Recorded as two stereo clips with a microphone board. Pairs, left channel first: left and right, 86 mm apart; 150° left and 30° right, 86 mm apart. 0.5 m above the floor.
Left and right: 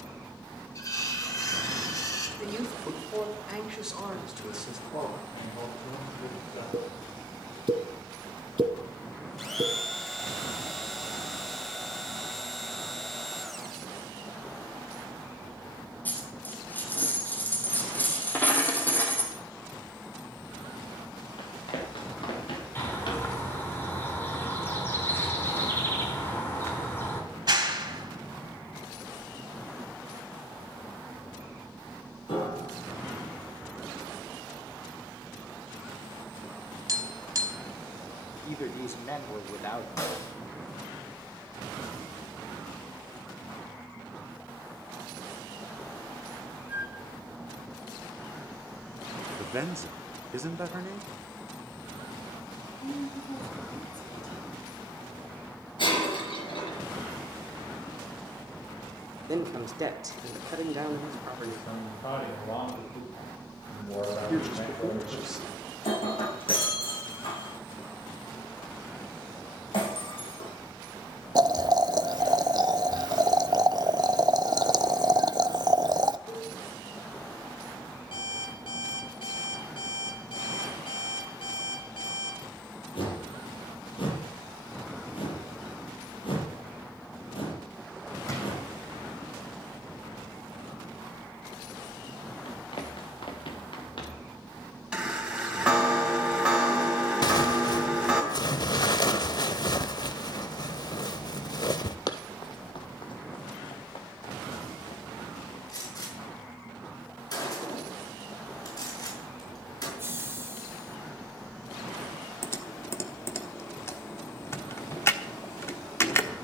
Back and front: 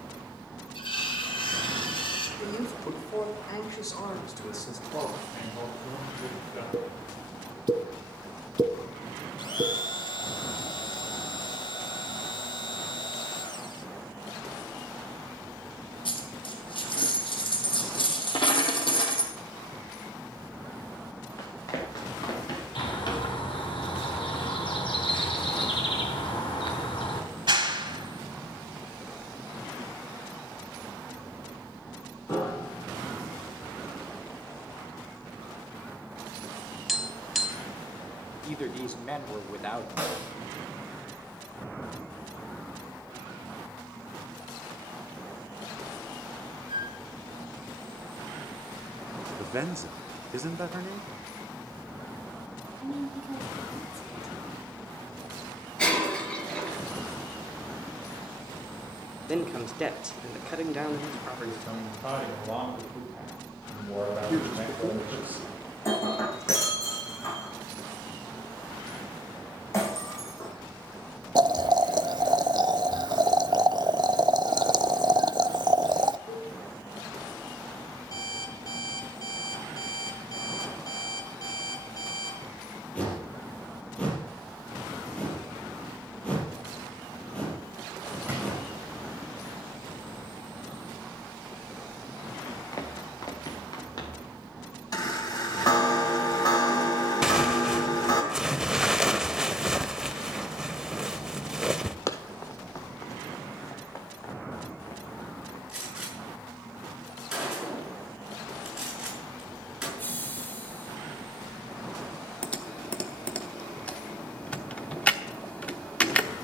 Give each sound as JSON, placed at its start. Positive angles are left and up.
{"t": 0.8, "sound": "cutlery clinking", "azimuth_deg": 135, "distance_m": 3.0}
{"t": 2.4, "sound": "a man speaking", "azimuth_deg": -170, "distance_m": 2.5}
{"t": 4.9, "sound": "a man speaking", "azimuth_deg": 85, "distance_m": 9.0}
{"t": 6.7, "sound": "a pop", "azimuth_deg": -65, "distance_m": 1.3}
{"t": 9.4, "sound": "a blender", "azimuth_deg": 180, "distance_m": 1.0}
{"t": 16.1, "sound": "a dropped coin", "azimuth_deg": 160, "distance_m": 2.5}
{"t": 21.4, "sound": "running footsteps", "azimuth_deg": 95, "distance_m": 5.0}
{"t": 22.8, "sound": "a bird", "azimuth_deg": 155, "distance_m": 4.0}
{"t": 27.3, "sound": "a clap", "azimuth_deg": -55, "distance_m": 2.5}
{"t": 32.3, "sound": "a piano", "azimuth_deg": 95, "distance_m": 6.5}
{"t": 36.9, "sound": "tapping", "azimuth_deg": -120, "distance_m": 1.6}
{"t": 38.5, "sound": "a man speaking", "azimuth_deg": 85, "distance_m": 1.2}
{"t": 40.0, "sound": "a snare drum", "azimuth_deg": 40, "distance_m": 4.0}
{"t": 46.7, "sound": "a flute", "azimuth_deg": -20, "distance_m": 2.0}
{"t": 49.4, "sound": "a man speaking", "azimuth_deg": -60, "distance_m": 0.8}
{"t": 52.8, "sound": "a woman speaking", "azimuth_deg": 55, "distance_m": 4.5}
{"t": 55.8, "sound": "breaking glass", "azimuth_deg": 70, "distance_m": 4.0}
{"t": 59.3, "sound": "a man speaking", "azimuth_deg": -105, "distance_m": 1.2}
{"t": 61.4, "sound": "a man speaking", "azimuth_deg": 55, "distance_m": 2.5}
{"t": 64.3, "sound": "a man speaking", "azimuth_deg": -10, "distance_m": 1.3}
{"t": 65.8, "sound": "breaking glass", "azimuth_deg": 95, "distance_m": 5.5}
{"t": 71.3, "sound": "boiling", "azimuth_deg": -60, "distance_m": 0.5}
{"t": 76.3, "sound": "dishes clattering", "azimuth_deg": 115, "distance_m": 3.0}
{"t": 78.1, "sound": "an alarm clock", "azimuth_deg": 110, "distance_m": 2.5}
{"t": 83.0, "sound": "a whoosh", "azimuth_deg": 75, "distance_m": 5.0}
{"t": 88.3, "sound": "a drawer", "azimuth_deg": 40, "distance_m": 5.5}
{"t": 92.5, "sound": "running footsteps", "azimuth_deg": 100, "distance_m": 2.0}
{"t": 94.9, "sound": "a chime", "azimuth_deg": -170, "distance_m": 3.0}
{"t": 97.2, "sound": "tearing paper", "azimuth_deg": 50, "distance_m": 0.7}
{"t": 102.1, "sound": "running footsteps", "azimuth_deg": 105, "distance_m": 0.7}
{"t": 105.7, "sound": "a gunshot", "azimuth_deg": 50, "distance_m": 6.5}
{"t": 110.0, "sound": "laughter", "azimuth_deg": -145, "distance_m": 1.8}
{"t": 112.4, "sound": "typing on a keyboard", "azimuth_deg": 90, "distance_m": 1.0}